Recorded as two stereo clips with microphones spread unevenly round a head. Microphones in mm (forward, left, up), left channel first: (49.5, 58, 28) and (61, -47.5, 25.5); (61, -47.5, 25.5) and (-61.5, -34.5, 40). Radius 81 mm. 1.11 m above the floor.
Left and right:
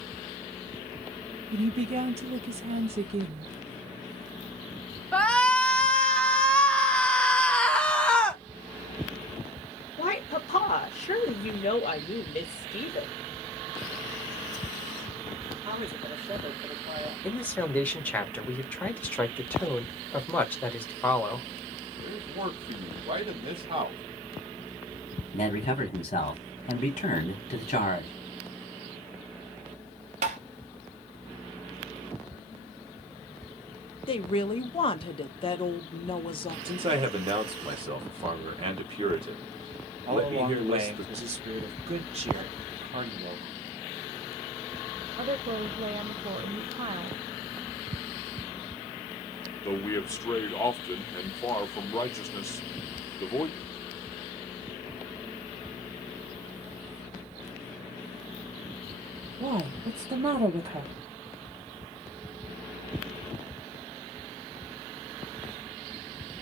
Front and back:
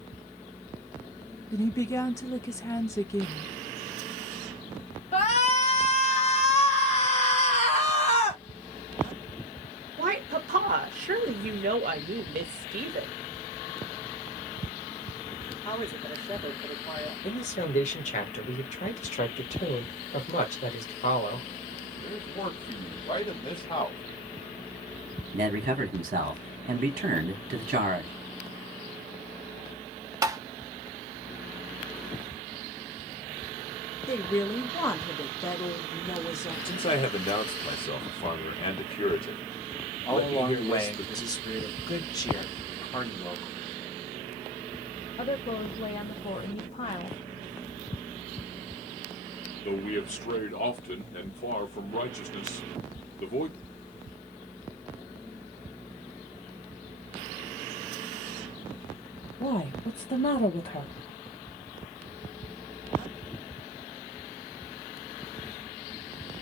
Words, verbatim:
And he began to lick his hands again. Ah! Why, Papa, surely you know I mean Miss Stevens. How is it that a shepherd could acquire? In this foundation chapter, we have tried to strike the tone of much that is to follow. There's work for you right in this house. Ned recovered himself and returned to the charge. They really wanted it, that old Noah's Ark. Since I have announced myself a farmer and a Puritan, all let along me the way there's a spirit of good cheer, hearty welcome. Other clothes lay on the floor in neat piles. Though we have strayed often and far from righteousness, the voice. Why? What's the matter with her?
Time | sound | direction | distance
1.5 | a woman speaking | 70° right | 0.8 m
5.1 | a shout | 15° left | 0.9 m
10.0 | a woman speaking | 135° left | 0.8 m
15.7 | a man speaking | 60° right | 1.5 m
17.2 | a man speaking | 20° left | 1.0 m
22.0 | a man speaking | 50° right | 1.6 m
25.3 | a man speaking | 135° left | 1.1 m
30.2 | tapping | 120° right | 0.5 m
34.1 | a woman speaking | 60° left | 0.7 m
36.6 | a man speaking | 50° right | 1.4 m
40.0 | a man speaking | 65° right | 1.4 m
45.2 | a woman speaking | 50° right | 0.5 m
49.6 | a man speaking | 35° left | 1.0 m
59.4 | a woman speaking | 40° right | 0.9 m